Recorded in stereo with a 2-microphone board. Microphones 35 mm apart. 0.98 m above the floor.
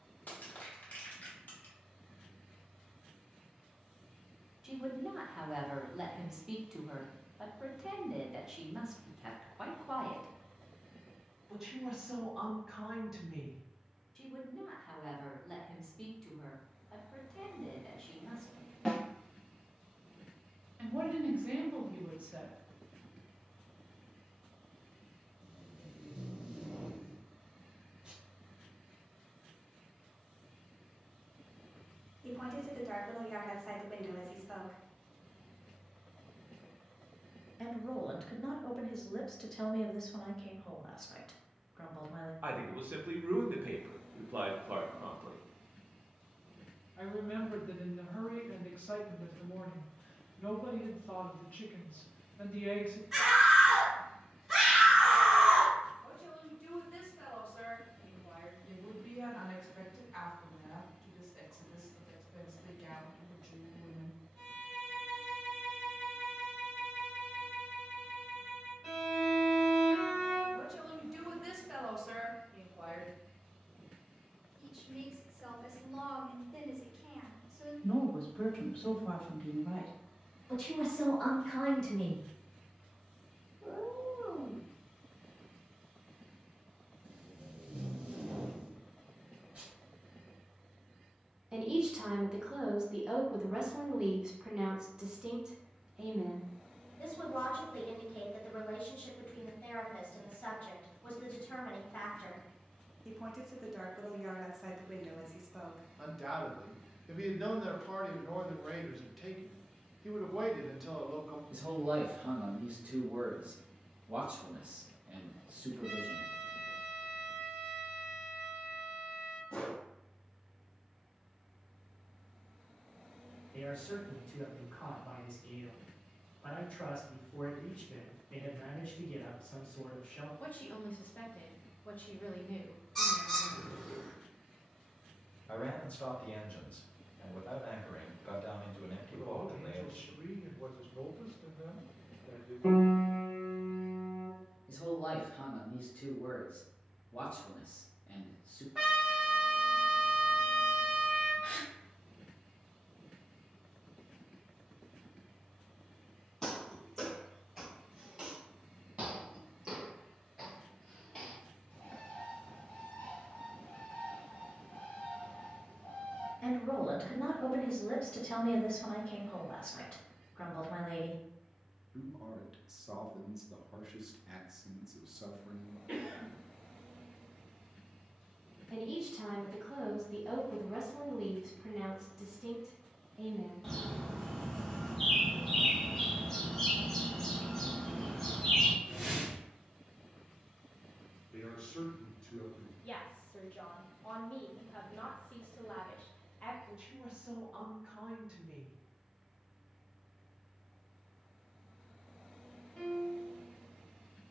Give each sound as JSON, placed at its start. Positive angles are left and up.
{"t": 0.3, "sound": "crushing", "side_deg": 55, "distance_m": 0.8}
{"t": 4.6, "sound": "a woman speaking", "side_deg": -15, "distance_m": 0.6}
{"t": 11.5, "sound": "a woman speaking", "side_deg": -10, "distance_m": 1.3}
{"t": 14.2, "sound": "a woman speaking", "side_deg": 10, "distance_m": 0.7}
{"t": 18.9, "sound": "a snare drum", "side_deg": 10, "distance_m": 0.9}
{"t": 20.8, "sound": "a woman speaking", "side_deg": -50, "distance_m": 0.8}
{"t": 25.4, "sound": "tape being pulled", "side_deg": -30, "distance_m": 0.9}
{"t": 32.2, "sound": "a woman speaking", "side_deg": 0, "distance_m": 1.0}
{"t": 37.6, "sound": "a woman speaking", "side_deg": 10, "distance_m": 0.5}
{"t": 42.4, "sound": "a man speaking", "side_deg": -70, "distance_m": 0.5}
{"t": 47.0, "sound": "a woman speaking", "side_deg": 50, "distance_m": 1.0}
{"t": 53.1, "sound": "a scream", "side_deg": 0, "distance_m": 1.3}
{"t": 56.0, "sound": "a woman speaking", "side_deg": 40, "distance_m": 1.0}
{"t": 58.6, "sound": "a woman speaking", "side_deg": 10, "distance_m": 1.2}
{"t": 64.3, "sound": "a violin", "side_deg": 10, "distance_m": 1.3}
{"t": 68.8, "sound": "a violin", "side_deg": 5, "distance_m": 1.2}
{"t": 70.5, "sound": "a woman speaking", "side_deg": -5, "distance_m": 0.6}
{"t": 74.6, "sound": "a woman speaking", "side_deg": 0, "distance_m": 1.2}
{"t": 77.8, "sound": "a woman speaking", "side_deg": 25, "distance_m": 1.4}
{"t": 80.5, "sound": "a woman speaking", "side_deg": 15, "distance_m": 1.3}
{"t": 83.6, "sound": "a cat meowing", "side_deg": -15, "distance_m": 0.9}
{"t": 87.0, "sound": "tape being pulled", "side_deg": -40, "distance_m": 0.9}
{"t": 91.5, "sound": "a woman speaking", "side_deg": -25, "distance_m": 0.6}
{"t": 97.0, "sound": "a woman speaking", "side_deg": 50, "distance_m": 1.4}
{"t": 103.0, "sound": "a woman speaking", "side_deg": 0, "distance_m": 0.7}
{"t": 106.0, "sound": "a man speaking", "side_deg": 0, "distance_m": 0.6}
{"t": 111.5, "sound": "a man speaking", "side_deg": -40, "distance_m": 0.8}
{"t": 115.8, "sound": "a trumpet", "side_deg": -15, "distance_m": 1.1}
{"t": 119.5, "sound": "a whoosh", "side_deg": 30, "distance_m": 0.5}
{"t": 123.5, "sound": "a man speaking", "side_deg": 30, "distance_m": 1.0}
{"t": 130.4, "sound": "a woman speaking", "side_deg": 55, "distance_m": 0.6}
{"t": 132.9, "sound": "a bird", "side_deg": 10, "distance_m": 0.8}
{"t": 135.5, "sound": "a man speaking", "side_deg": 45, "distance_m": 0.8}
{"t": 139.1, "sound": "a man speaking", "side_deg": 0, "distance_m": 1.3}
{"t": 142.6, "sound": "a piano", "side_deg": 15, "distance_m": 1.1}
{"t": 144.7, "sound": "a man speaking", "side_deg": 45, "distance_m": 0.6}
{"t": 148.8, "sound": "a trumpet", "side_deg": -15, "distance_m": 0.9}
{"t": 151.4, "sound": "a gasp", "side_deg": 40, "distance_m": 1.2}
{"t": 156.4, "sound": "footsteps", "side_deg": 15, "distance_m": 1.4}
{"t": 159.0, "sound": "footsteps", "side_deg": -45, "distance_m": 1.3}
{"t": 161.7, "sound": "a bird", "side_deg": 80, "distance_m": 0.9}
{"t": 166.4, "sound": "a woman speaking", "side_deg": 40, "distance_m": 0.7}
{"t": 171.9, "sound": "a man speaking", "side_deg": -10, "distance_m": 0.5}
{"t": 175.9, "sound": "a cough", "side_deg": -30, "distance_m": 0.9}
{"t": 178.7, "sound": "a woman speaking", "side_deg": -5, "distance_m": 1.4}
{"t": 183.6, "sound": "a bird", "side_deg": 10, "distance_m": 0.8}
{"t": 188.8, "sound": "a whoosh", "side_deg": 0, "distance_m": 1.3}
{"t": 191.3, "sound": "a man speaking", "side_deg": 20, "distance_m": 0.7}
{"t": 192.8, "sound": "a woman speaking", "side_deg": 45, "distance_m": 0.6}
{"t": 196.7, "sound": "a woman speaking", "side_deg": -30, "distance_m": 0.8}
{"t": 202.8, "sound": "a piano", "side_deg": 25, "distance_m": 1.1}